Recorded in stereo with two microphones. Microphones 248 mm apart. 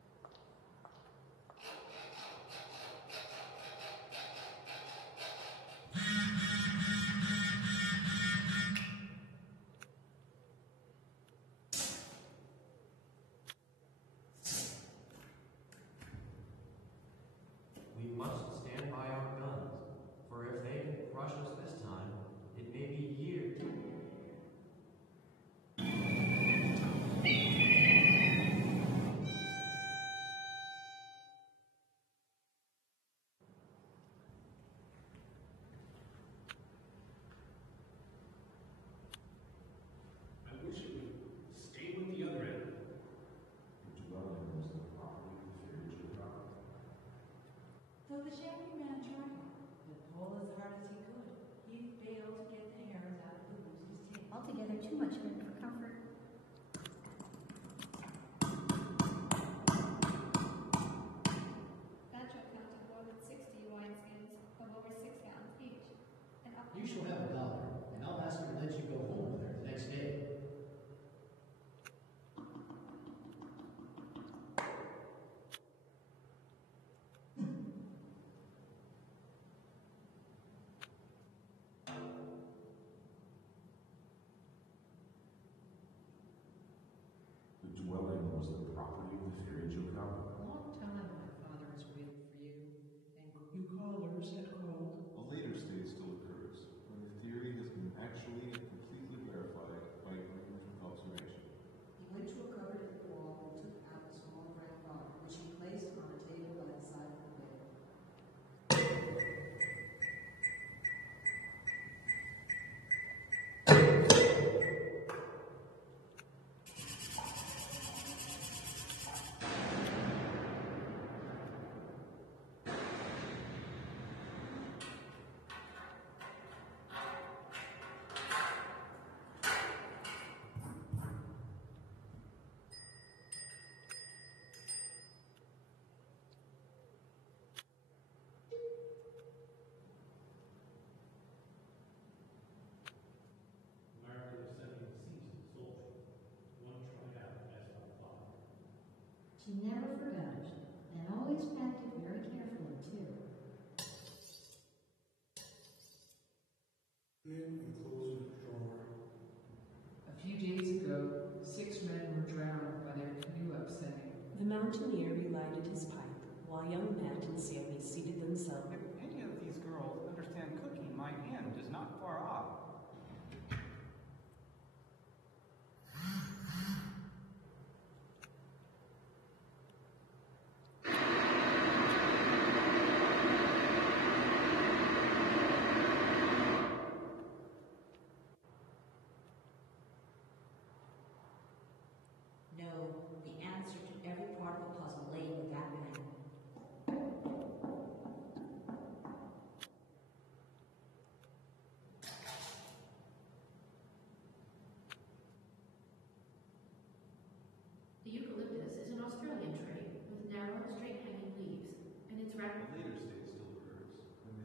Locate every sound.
0.2 s footsteps: 60° left (ahead or behind), 0.6 m; by 2.4 s 5° right (ahead or behind), 2.5 m
1.6 s an alarm clock: 80° right, 1.8 m
5.8 s a phone buzzing: 50° right (ahead or behind), 1.6 m
8.8 s a finger snap: 45° right (ahead or behind), 1.2 m
11.7 s crumpling: 55° right (ahead or behind), 3 m
15.1 s tearing paper: 35° right (ahead or behind), 1.3 m
17.9 s a man speaking: 10° right (ahead or behind), 1.4 m
23.6 s a piano: 35° left (ahead or behind), 0.8 m
25.8 s a bird: 50° right (ahead or behind), 1.3 m
29.2 s a violin: 40° right (ahead or behind), 3 m
34.3 s footsteps: 25° right (ahead or behind), 0.8 m; by 41.1 s 70° right (ahead or behind), 4 m
40.5 s a man speaking: 45° left (ahead or behind), 1.6 m
43.8 s a man speaking: 20° left (ahead or behind), 2.5 m
48.1 s a woman speaking: 25° right (ahead or behind), 2.0 m
54.3 s a woman speaking: 5° left (ahead or behind), 1.1 m
56.7 s typing on a keyboard: 35° left (ahead or behind), 0.6 m
62.1 s a woman speaking: 30° left (ahead or behind), 1.2 m
66.7 s a man speaking: 45° right (ahead or behind), 3 m
72.4 s tapping: 30° left (ahead or behind), 1.1 m
74.6 s a clap: 20° right (ahead or behind), 0.8 m
77.4 s a whoosh: 25° right (ahead or behind), 1.7 m
81.9 s a snare drum: 45° left (ahead or behind), 1.0 m
87.6 s a man speaking: 20° left (ahead or behind), 1.3 m
90.4 s a woman speaking: 40° right (ahead or behind), 1.2 m
93.5 s a woman speaking: 40° right (ahead or behind), 1.6 m
95.2 s a man speaking: 20° left (ahead or behind), 1.3 m
102.0 s a woman speaking: 20° left (ahead or behind), 1.7 m
108.7 s an alarm: 15° left (ahead or behind), 0.7 m
115.1 s a clap: 10° left (ahead or behind), 2 m
116.7 s cutlery clinking: 35° left (ahead or behind), 0.8 m
119.4 s an explosion: 55° right (ahead or behind), 2.5 m
124.8 s scissors: 70° right (ahead or behind), 1.6 m
130.4 s writing: 25° right (ahead or behind), 1.8 m
132.7 s a bell: centre (ahead or behind), 2 m
138.5 s a cowbell: 25° left (ahead or behind), 1.5 m
143.9 s a man speaking: 45° right (ahead or behind), 2 m
149.4 s a woman speaking: 20° left (ahead or behind), 2.5 m
153.8 s cutlery clinking: 5° right (ahead or behind), 0.8 m
155.4 s cutlery clinking: 45° left (ahead or behind), 1.1 m
157.2 s a drawer: 15° left (ahead or behind), 2 m
160.1 s a woman speaking: 20° right (ahead or behind), 2.5 m
164.3 s a woman speaking: 25° right (ahead or behind), 0.9 m
168.7 s a man speaking: centre (ahead or behind), 1.2 m
172.9 s a drawer: 45° right (ahead or behind), 0.7 m
175.8 s a phone buzzing: 15° right (ahead or behind), 1.2 m
180.8 s boiling: 65° right (ahead or behind), 2.5 m
192.5 s a woman speaking: 40° right (ahead or behind), 2 m
196.6 s knocking: 25° left (ahead or behind), 1.6 m
202.0 s a splash: 45° right (ahead or behind), 1.8 m
208.1 s a woman speaking: 55° right (ahead or behind), 2.5 m
212.6 s a man speaking: 5° right (ahead or behind), 1.0 m